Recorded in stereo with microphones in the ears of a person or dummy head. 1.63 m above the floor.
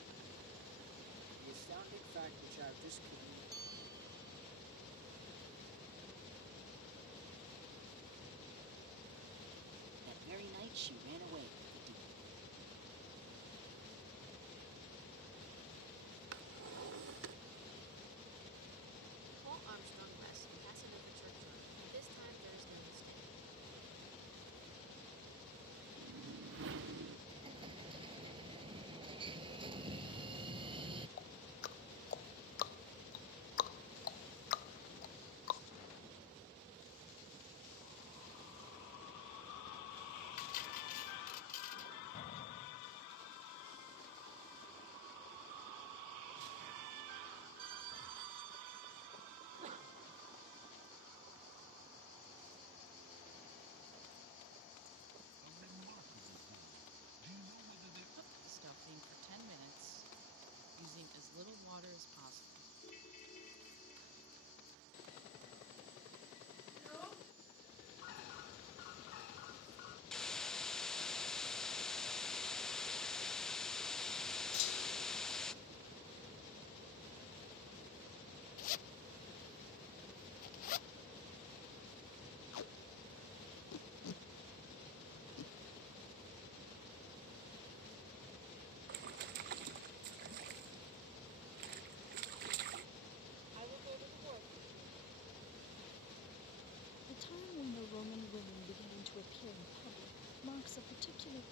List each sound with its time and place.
1.4 s a man speaking: 55° right (ahead or behind); by 3.4 s 65° right (ahead or behind)
3.5 s a bell: 20° right (ahead or behind)
10.1 s a man speaking: 55° right (ahead or behind)
16.3 s a drawer: 70° right (ahead or behind)
19.4 s a woman speaking: 85° right
26.0 s a whoosh: 65° right (ahead or behind)
27.3 s an explosion: 30° right (ahead or behind)
31.2 s ticking: 50° left (ahead or behind)
40.4 s cutlery clinking: 50° left (ahead or behind)
42.1 s an explosion: 40° left (ahead or behind)
47.6 s a bell: 30° right (ahead or behind)
49.4 s a sneeze: 25° right (ahead or behind)
55.4 s a man speaking: 60° right (ahead or behind)
58.2 s a woman speaking: 70° right (ahead or behind)
62.8 s a ringtone: 35° left (ahead or behind)
66.7 s a child speaking: 5° left (ahead or behind)
68.0 s a bird: 60° left (ahead or behind)
70.1 s a hiss: 5° left (ahead or behind)
74.5 s a clunk: 60° left (ahead or behind)
78.6 s a zipper: 45° left (ahead or behind)
82.5 s tape being pulled: 80° left
88.9 s a splash: 45° right (ahead or behind)
93.5 s a woman speaking: 35° right (ahead or behind)
97.1 s a woman speaking: 25° left (ahead or behind)